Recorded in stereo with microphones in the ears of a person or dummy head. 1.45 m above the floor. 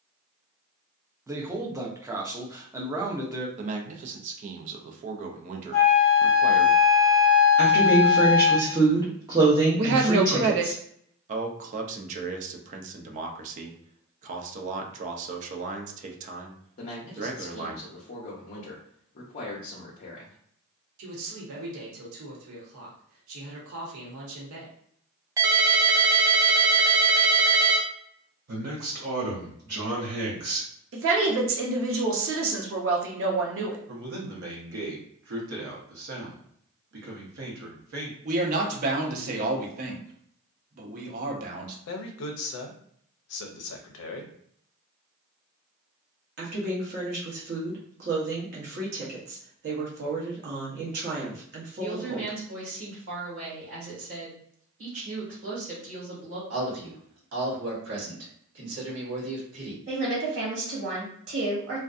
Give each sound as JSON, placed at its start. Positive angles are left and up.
{"t": 1.3, "sound": "a man speaking", "side_deg": -15, "distance_m": 0.5}
{"t": 3.6, "sound": "a man speaking", "side_deg": -40, "distance_m": 0.6}
{"t": 5.7, "sound": "a flute", "side_deg": 35, "distance_m": 1.2}
{"t": 7.6, "sound": "a woman speaking", "side_deg": -20, "distance_m": 0.7}
{"t": 9.8, "sound": "a woman speaking", "side_deg": -65, "distance_m": 0.5}
{"t": 11.3, "sound": "a man speaking", "side_deg": -45, "distance_m": 0.6}
{"t": 16.8, "sound": "a man speaking", "side_deg": 45, "distance_m": 0.6}
{"t": 21.0, "sound": "a man speaking", "side_deg": -80, "distance_m": 1.0}
{"t": 25.4, "sound": "a ringtone", "side_deg": -20, "distance_m": 0.6}
{"t": 28.5, "sound": "a man speaking", "side_deg": -55, "distance_m": 1.5}
{"t": 30.9, "sound": "a woman speaking", "side_deg": -65, "distance_m": 0.8}
{"t": 33.9, "sound": "a man speaking", "side_deg": -70, "distance_m": 0.9}
{"t": 38.2, "sound": "a man speaking", "side_deg": -45, "distance_m": 0.9}
{"t": 41.9, "sound": "a man speaking", "side_deg": 70, "distance_m": 0.5}
{"t": 46.4, "sound": "a woman speaking", "side_deg": -55, "distance_m": 0.9}
{"t": 51.8, "sound": "a woman speaking", "side_deg": -65, "distance_m": 1.5}
{"t": 56.5, "sound": "a man speaking", "side_deg": -80, "distance_m": 1.3}
{"t": 59.9, "sound": "a woman speaking", "side_deg": -65, "distance_m": 1.6}